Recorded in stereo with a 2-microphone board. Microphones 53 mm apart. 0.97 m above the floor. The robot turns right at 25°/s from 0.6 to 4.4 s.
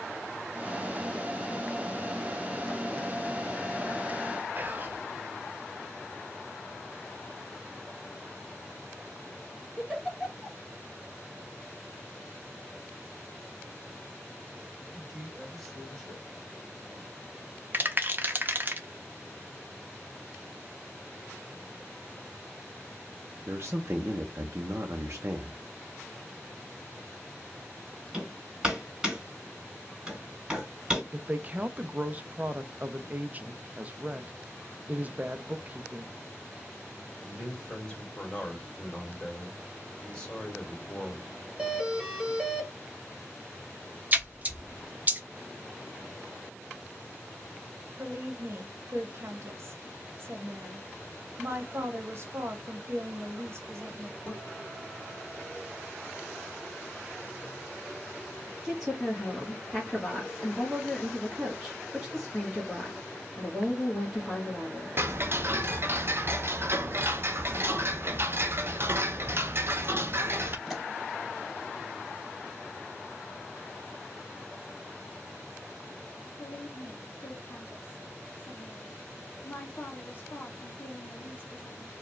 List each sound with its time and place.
4.5 s whispering: 35° right (ahead or behind), 0.6 m
9.8 s a giggle: centre (ahead or behind), 2.5 m
14.9 s a man speaking: centre (ahead or behind), 2 m
17.7 s a rattle: 40° right (ahead or behind), 0.7 m
23.5 s a man speaking: 50° right (ahead or behind), 0.6 m
28.1 s hammering: 15° right (ahead or behind), 2.5 m
31.1 s a woman speaking: 30° right (ahead or behind), 0.6 m
37.2 s a man speaking: 15° left (ahead or behind), 2 m
41.6 s a doorbell: 15° right (ahead or behind), 1.2 m
44.1 s a splash: 35° right (ahead or behind), 0.7 m
48.0 s a woman speaking: 55° right (ahead or behind), 1.0 m
54.3 s a guitar: 15° left (ahead or behind), 2 m
58.6 s a woman speaking: 5° right (ahead or behind), 1.4 m
65.0 s ticking: 45° right (ahead or behind), 0.6 m
70.7 s a pop: centre (ahead or behind), 2 m
76.4 s a woman speaking: 40° left (ahead or behind), 0.8 m